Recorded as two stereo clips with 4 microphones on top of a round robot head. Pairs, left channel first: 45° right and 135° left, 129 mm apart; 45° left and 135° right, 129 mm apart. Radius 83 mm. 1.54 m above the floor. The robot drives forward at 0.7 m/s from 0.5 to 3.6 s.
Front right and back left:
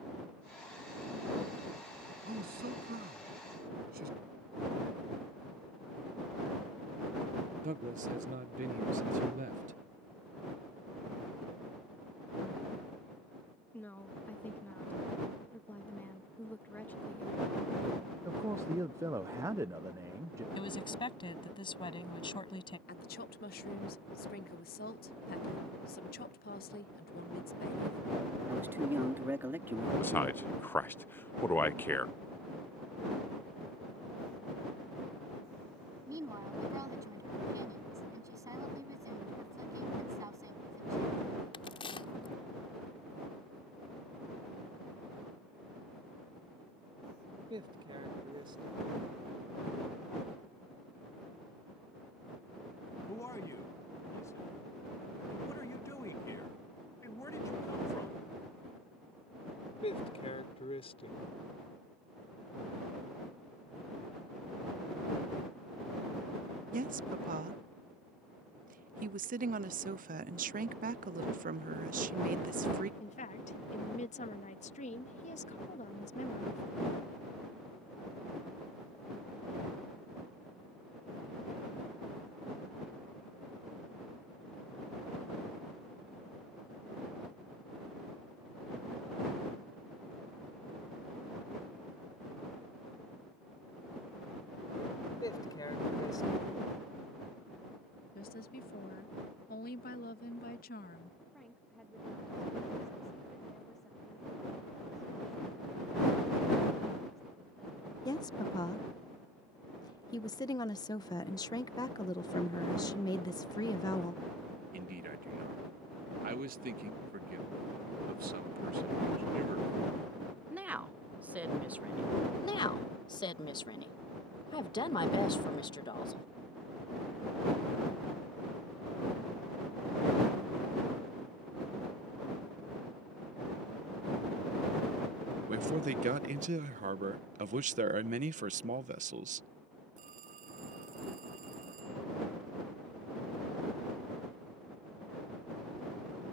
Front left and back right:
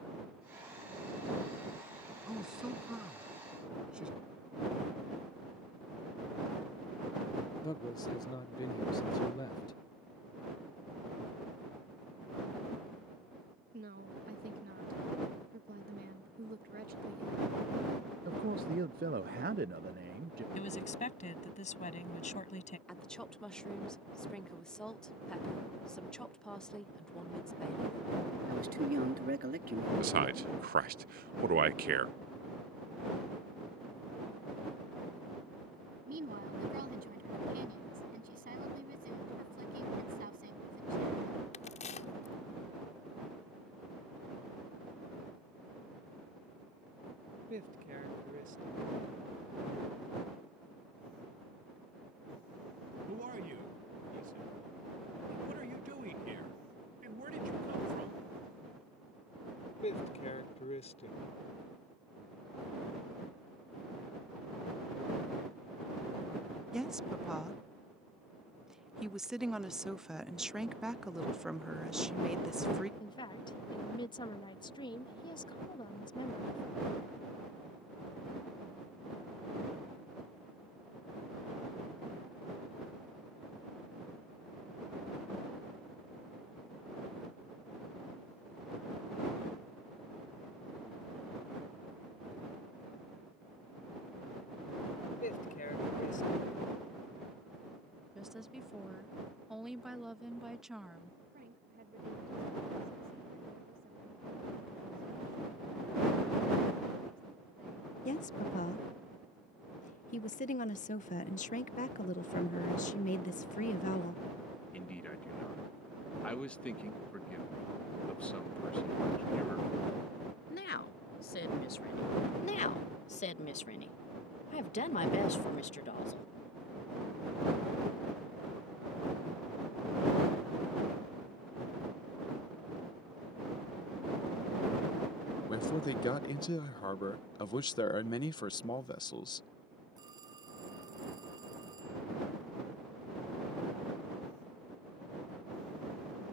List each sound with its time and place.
2.3 s a man speaking: 140° left
7.6 s a man speaking: 105° left
13.7 s a woman speaking: 125° right
18.2 s a man speaking: 155° right
20.6 s a woman speaking: 10° left
22.9 s a woman speaking: 40° right
28.5 s a man speaking: 150° right
30.0 s a man speaking: 120° right
36.1 s a woman speaking: 155° right
41.5 s a crack: 10° left
47.5 s a man speaking: 165° right
53.1 s a man speaking: 115° right
59.8 s a man speaking: 5° left
66.7 s a woman speaking: 140° left
73.0 s a woman speaking: 10° right
95.2 s a man speaking: 20° left
98.2 s a woman speaking: 50° right
101.3 s a woman speaking: 130° right
108.0 s a woman speaking: 15° left
114.7 s a man speaking: 125° left
120.5 s a woman speaking: 55° left
122.4 s a woman speaking: 10° left
135.5 s a man speaking: 105° left
140.0 s a phone ringing: 160° left